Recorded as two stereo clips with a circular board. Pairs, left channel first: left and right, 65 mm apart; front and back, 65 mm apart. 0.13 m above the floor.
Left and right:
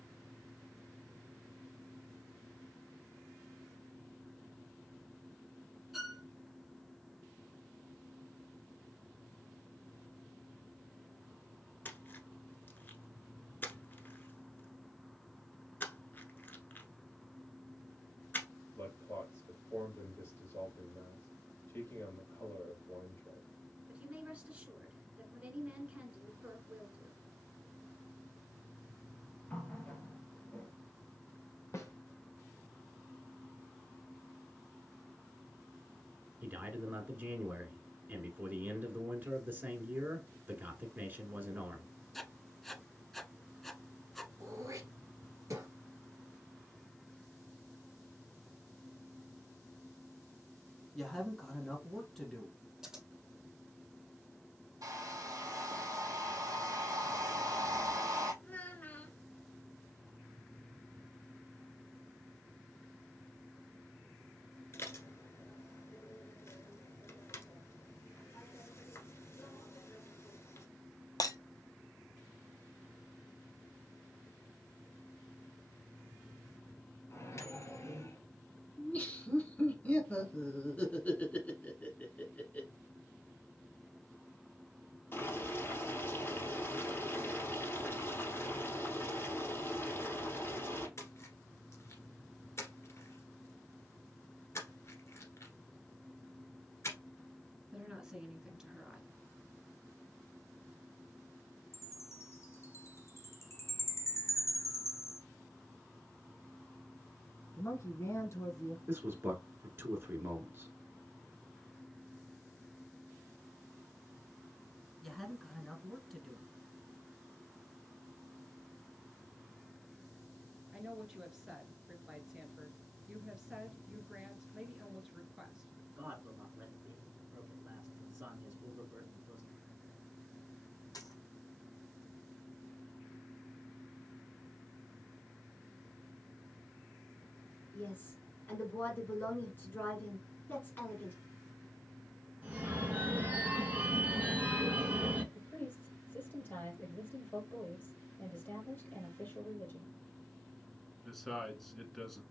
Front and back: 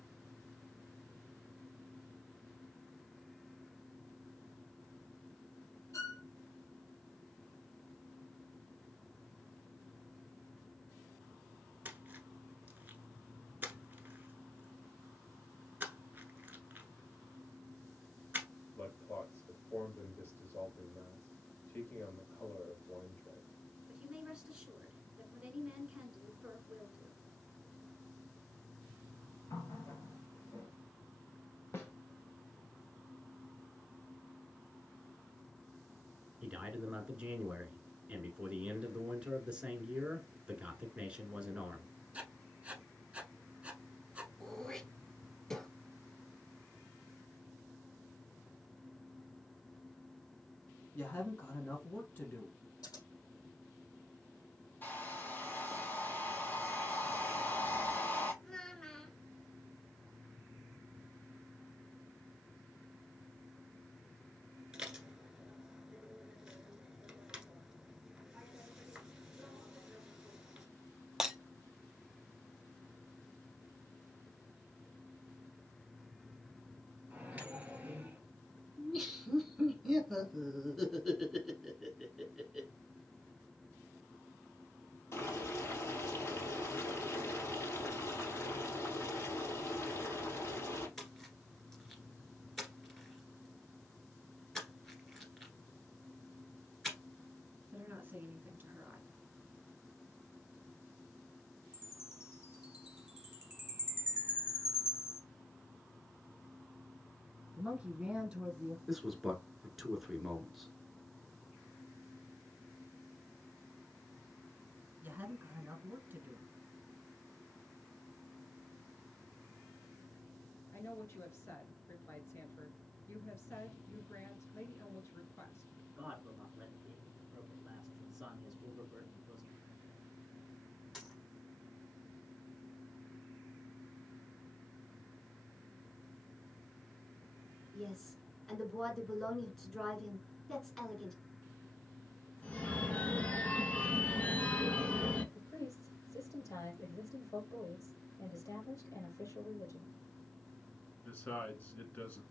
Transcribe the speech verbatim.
Blood clots that formed in this dissolving mass, taking on the color of wine red. But you may rest assured that what any man can do, Burke will do. He died in the month of January, and before the end of the winter of the same year, the Gothic nation was in arms. You haven't got enough work to do. Mama. Better not say anything to her either. The monkey ran towards you. This was but for two or three moments. You haven't got enough work to do. I know what you have said, replied Sanford. You have said you grant Lady Elmo's request. God will not let it be, broke at last when the son is overburdened bosom. Yes, and the Bois de Boulogne to drive him. That's elegant. The priests systematized existing folk beliefs and established an official religion. Besides, it doesn't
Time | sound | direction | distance
5.9 | a violin | 5° right | 1.6 m
11.8 | a splash | 130° left | 0.8 m
18.8 | a man speaking | 50° left | 3 m
23.9 | a woman speaking | 125° right | 1.5 m
29.5 | a running tap | 25° left | 1.7 m
31.7 | a snare drum | 50° left | 1.8 m
36.4 | a man speaking | 120° right | 1.2 m
42.1 | writing | 170° left | 0.7 m
44.4 | throat clearing | 80° right | 1.3 m
50.9 | a man speaking | 10° left | 1.3 m
52.8 | scissors | 10° right | 2.0 m
54.8 | a hair dryer | 65° right | 0.9 m
58.4 | a child speaking | 70° left | 0.7 m
64.7 | dishes clattering | 105° left | 1.3 m
71.2 | breaking glass | 95° left | 0.7 m
77.1 | a microwave | 115° left | 1.5 m
78.8 | laughter | 90° left | 1.7 m
85.1 | boiling | 40° left | 3 m
91.0 | a splash | 80° left | 1.7 m
97.7 | a woman speaking | 160° right | 1.3 m
101.7 | a chime | 105° left | 1.7 m
107.6 | a woman speaking | 105° left | 2 m
108.9 | a man speaking | 100° right | 1.3 m
115.0 | a man speaking | 170° left | 1.2 m
120.7 | a woman speaking | 15° right | 1.5 m
126.0 | a man speaking | 115° right | 1.2 m
130.9 | a dropped coin | 90° left | 2.5 m
137.7 | a woman speaking | 80° left | 1.7 m
142.4 | a phone ringing | 50° right | 0.9 m
145.3 | a woman speaking | 30° left | 2.5 m
151.1 | a man speaking | 5° left | 1.3 m